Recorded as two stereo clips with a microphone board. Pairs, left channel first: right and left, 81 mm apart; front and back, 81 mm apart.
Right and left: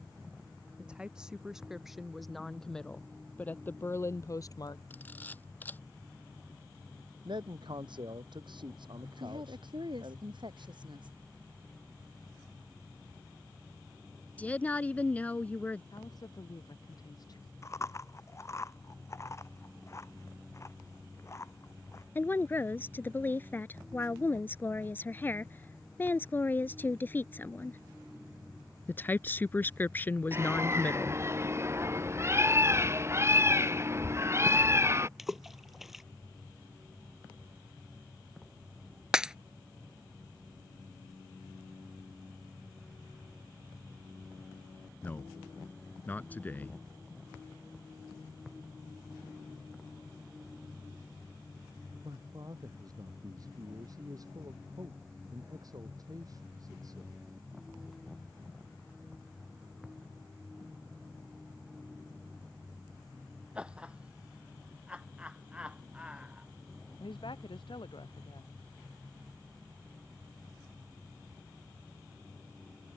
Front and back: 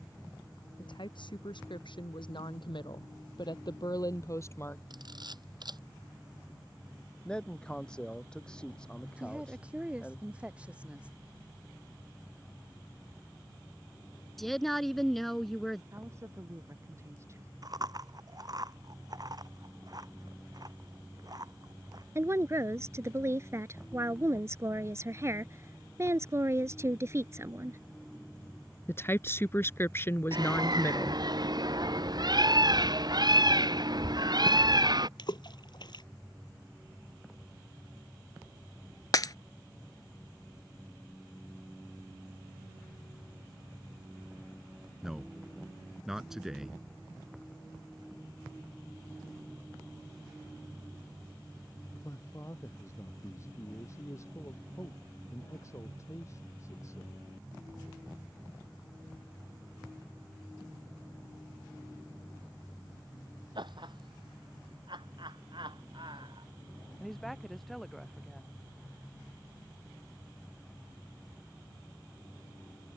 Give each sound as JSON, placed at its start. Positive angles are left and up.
{"t": 0.8, "sound": "a woman speaking", "azimuth_deg": 10}
{"t": 4.9, "sound": "a camera shutter", "azimuth_deg": -155}
{"t": 7.2, "sound": "a man speaking", "azimuth_deg": 80}
{"t": 9.2, "sound": "a woman speaking", "azimuth_deg": 105}
{"t": 14.4, "sound": "a woman speaking", "azimuth_deg": -85}
{"t": 15.9, "sound": "a woman speaking", "azimuth_deg": -125}
{"t": 17.6, "sound": "chewing", "azimuth_deg": -145}
{"t": 22.1, "sound": "a woman speaking", "azimuth_deg": -145}
{"t": 28.9, "sound": "a woman speaking", "azimuth_deg": -40}
{"t": 30.3, "sound": "a bird", "azimuth_deg": 145}
{"t": 35.2, "sound": "a splash", "azimuth_deg": 5}
{"t": 39.1, "sound": "breaking glass", "azimuth_deg": 10}
{"t": 45.0, "sound": "a man speaking", "azimuth_deg": -105}
{"t": 51.9, "sound": "a man speaking", "azimuth_deg": 50}
{"t": 63.5, "sound": "laughter", "azimuth_deg": 165}
{"t": 67.0, "sound": "a woman speaking", "azimuth_deg": -90}